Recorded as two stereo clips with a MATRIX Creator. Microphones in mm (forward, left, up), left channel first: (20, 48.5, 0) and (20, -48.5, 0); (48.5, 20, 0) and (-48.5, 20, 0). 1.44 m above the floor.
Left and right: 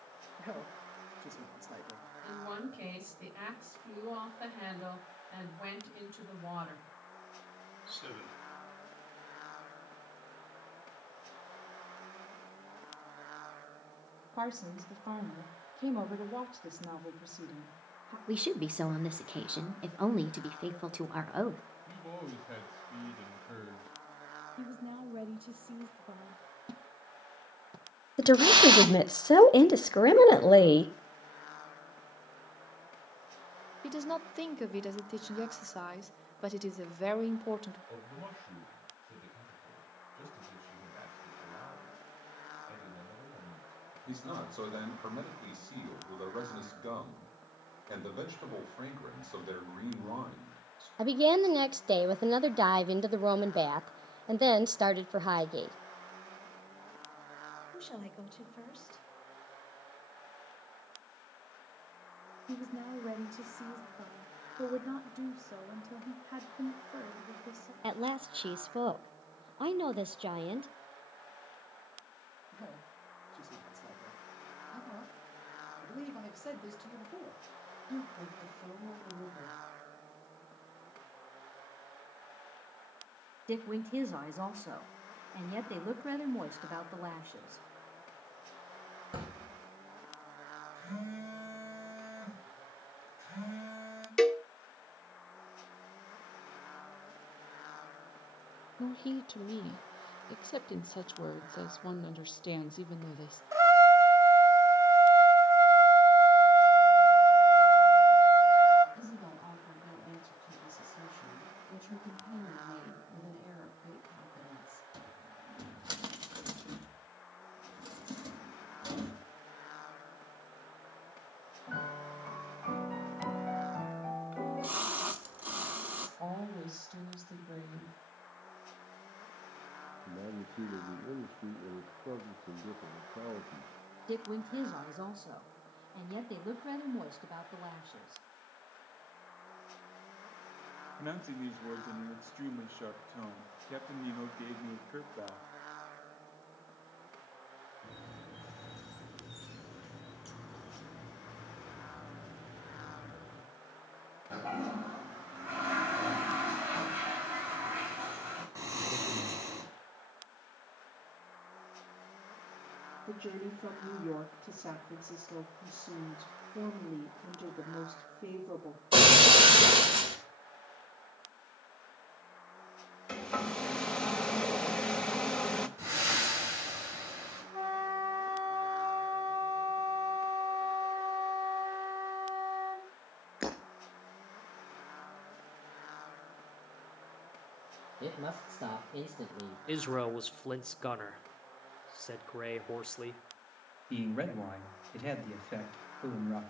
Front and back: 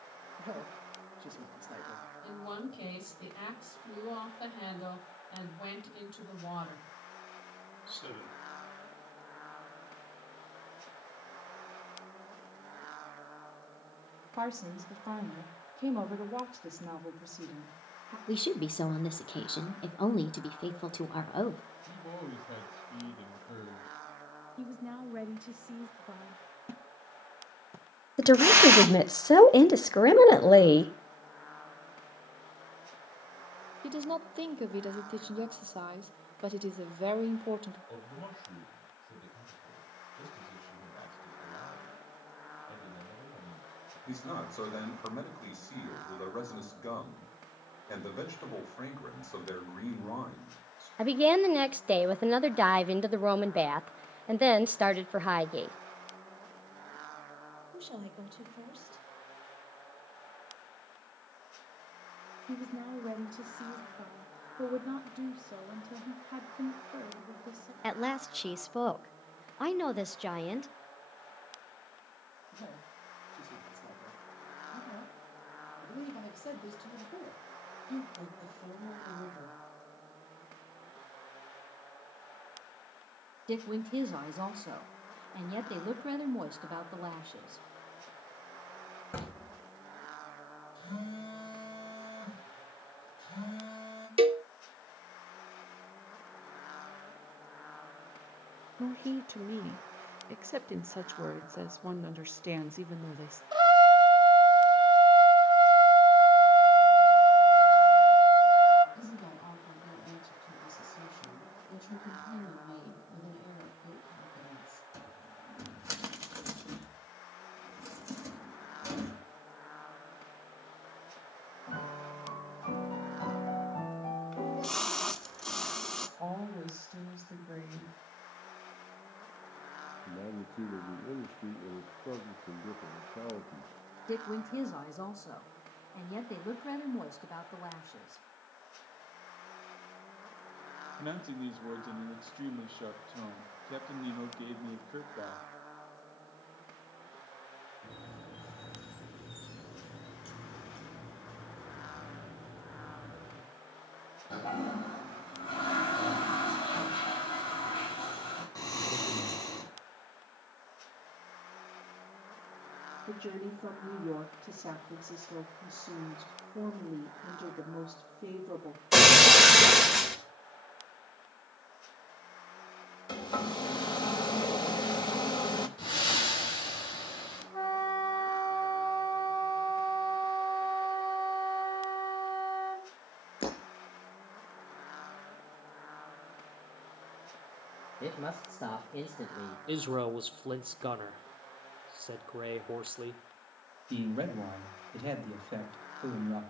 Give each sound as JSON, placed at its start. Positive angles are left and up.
{"t": 0.4, "sound": "a man speaking", "azimuth_deg": -165, "distance_m": 1.7}
{"t": 2.2, "sound": "a woman speaking", "azimuth_deg": -25, "distance_m": 8.0}
{"t": 7.9, "sound": "a man speaking", "azimuth_deg": -5, "distance_m": 10.0}
{"t": 14.3, "sound": "a woman speaking", "azimuth_deg": -130, "distance_m": 3.0}
{"t": 18.3, "sound": "a woman speaking", "azimuth_deg": -15, "distance_m": 1.1}
{"t": 21.9, "sound": "a man speaking", "azimuth_deg": 0, "distance_m": 1.9}
{"t": 24.6, "sound": "a woman speaking", "azimuth_deg": -105, "distance_m": 1.2}
{"t": 26.7, "sound": "a splash", "azimuth_deg": -120, "distance_m": 0.9}
{"t": 28.2, "sound": "a woman speaking", "azimuth_deg": 45, "distance_m": 0.7}
{"t": 33.8, "sound": "a woman speaking", "azimuth_deg": 180, "distance_m": 1.0}
{"t": 37.9, "sound": "a man speaking", "azimuth_deg": -25, "distance_m": 8.0}
{"t": 44.1, "sound": "a man speaking", "azimuth_deg": -55, "distance_m": 5.0}
{"t": 51.0, "sound": "a woman speaking", "azimuth_deg": -110, "distance_m": 0.5}
{"t": 57.7, "sound": "a woman speaking", "azimuth_deg": 175, "distance_m": 1.7}
{"t": 62.5, "sound": "a woman speaking", "azimuth_deg": -145, "distance_m": 2.5}
{"t": 67.8, "sound": "a woman speaking", "azimuth_deg": -90, "distance_m": 0.7}
{"t": 72.5, "sound": "a man speaking", "azimuth_deg": 0, "distance_m": 4.0}
{"t": 78.2, "sound": "a woman speaking", "azimuth_deg": -10, "distance_m": 9.0}
{"t": 83.5, "sound": "a woman speaking", "azimuth_deg": -155, "distance_m": 1.7}
{"t": 89.1, "sound": "a thud", "azimuth_deg": -65, "distance_m": 5.5}
{"t": 90.8, "sound": "a phone buzzing", "azimuth_deg": -30, "distance_m": 9.0}
{"t": 94.2, "sound": "a cowbell", "azimuth_deg": 175, "distance_m": 0.5}
{"t": 98.8, "sound": "a woman speaking", "azimuth_deg": 115, "distance_m": 0.6}
{"t": 103.5, "sound": "a trumpet", "azimuth_deg": -145, "distance_m": 0.6}
{"t": 109.0, "sound": "a woman speaking", "azimuth_deg": -20, "distance_m": 10.0}
{"t": 114.9, "sound": "a cupboard door", "azimuth_deg": -125, "distance_m": 2.0}
{"t": 121.7, "sound": "a piano", "azimuth_deg": -5, "distance_m": 6.5}
{"t": 124.3, "sound": "a splash", "azimuth_deg": -70, "distance_m": 1.0}
{"t": 126.2, "sound": "a woman speaking", "azimuth_deg": -120, "distance_m": 5.0}
{"t": 130.1, "sound": "a man speaking", "azimuth_deg": -55, "distance_m": 0.9}
{"t": 134.1, "sound": "a woman speaking", "azimuth_deg": -55, "distance_m": 1.7}
{"t": 141.0, "sound": "a man speaking", "azimuth_deg": -150, "distance_m": 1.5}
{"t": 147.8, "sound": "a squeak", "azimuth_deg": -5, "distance_m": 10.0}
{"t": 154.3, "sound": "a toilet flushing", "azimuth_deg": -20, "distance_m": 7.0}
{"t": 158.6, "sound": "snoring", "azimuth_deg": -40, "distance_m": 2.5}
{"t": 163.1, "sound": "a woman speaking", "azimuth_deg": -155, "distance_m": 3.0}
{"t": 168.9, "sound": "breaking glass", "azimuth_deg": -95, "distance_m": 3.0}
{"t": 173.1, "sound": "a hair dryer", "azimuth_deg": 10, "distance_m": 1.1}
{"t": 175.8, "sound": "breathing", "azimuth_deg": -30, "distance_m": 6.5}
{"t": 177.5, "sound": "a flute", "azimuth_deg": -40, "distance_m": 4.5}
{"t": 183.4, "sound": "breaking glass", "azimuth_deg": -5, "distance_m": 6.5}
{"t": 188.0, "sound": "a man speaking", "azimuth_deg": -65, "distance_m": 1.7}
{"t": 189.7, "sound": "a man speaking", "azimuth_deg": 170, "distance_m": 0.9}
{"t": 193.9, "sound": "a man speaking", "azimuth_deg": 175, "distance_m": 2.5}